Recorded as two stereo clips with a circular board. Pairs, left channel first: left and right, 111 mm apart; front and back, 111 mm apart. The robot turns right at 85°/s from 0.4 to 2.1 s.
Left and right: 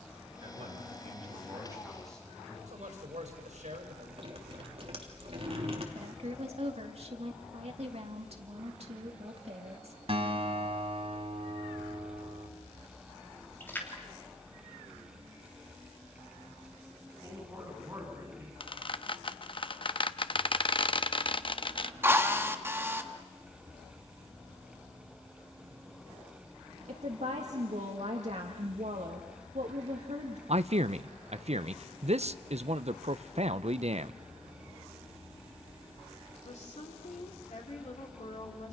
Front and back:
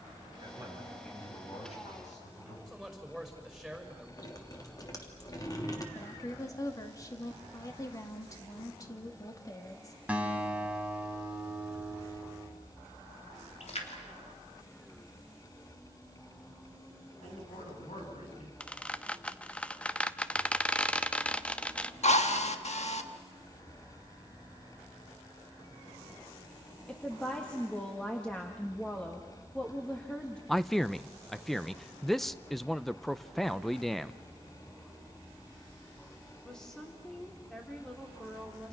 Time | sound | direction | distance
0.4 | a man speaking | 140° right | 8.5 m
2.7 | a man speaking | 90° right | 5.5 m
4.2 | dripping | 60° right | 3 m
6.0 | a woman speaking | 60° right | 2 m
10.1 | a guitar | 105° right | 1.7 m
13.6 | a splash | 20° left | 3 m
17.2 | a man speaking | 20° right | 9 m
18.6 | a squeak | 75° left | 0.6 m
22.0 | a drill | 20° right | 1.3 m
26.9 | a woman speaking | 80° right | 1.8 m
30.5 | a man speaking | 90° right | 0.6 m
36.4 | a woman speaking | 85° left | 4 m